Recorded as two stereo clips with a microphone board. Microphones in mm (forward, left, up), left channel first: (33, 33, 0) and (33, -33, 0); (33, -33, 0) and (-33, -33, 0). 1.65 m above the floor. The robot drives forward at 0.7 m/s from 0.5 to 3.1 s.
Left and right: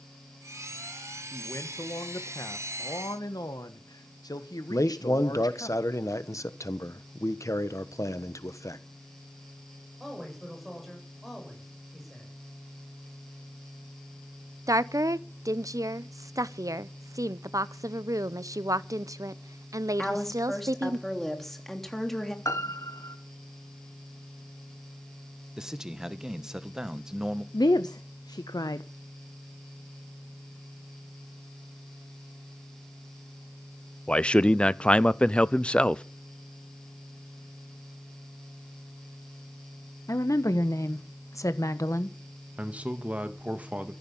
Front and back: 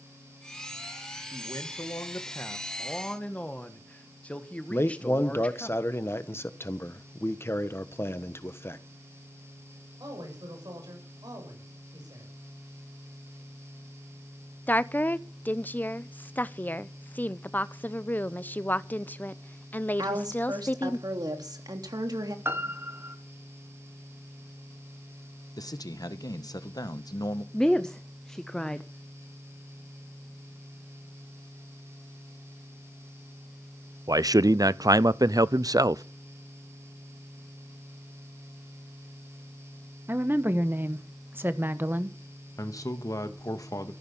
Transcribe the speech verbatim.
He went along the path, on and on, till he reached Late one dark house. Saturday night in September, we carried our plan into effect. Always, little soldier, always, he said. Darker, dingier, stuffier seemed the box of a room as she walked into it and laid Alice her still pursed sleeping up her lips and turned her head. The city had again settled down to normal. Bibbs, she cried. Why should he not climb up and help himself? I remember your name, said Magdalene. I'm so glad poor father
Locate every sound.
1.3 s a man speaking: 40° left, 2.5 m; by 5.7 s 70° left, 1.6 m
4.7 s a man speaking: 50° left, 1.2 m
10.0 s a man speaking: straight behind, 7 m
14.7 s a woman speaking: 60° right, 0.7 m
20.0 s a woman speaking: 175° left, 3 m
22.4 s a piano: 130° left, 1.1 m
25.6 s a man speaking: 10° right, 1.2 m
27.5 s a woman speaking: 80° left, 0.7 m
34.1 s a man speaking: 160° left, 0.6 m
40.1 s a woman speaking: 125° left, 1.3 m
42.6 s a man speaking: 20° right, 1.5 m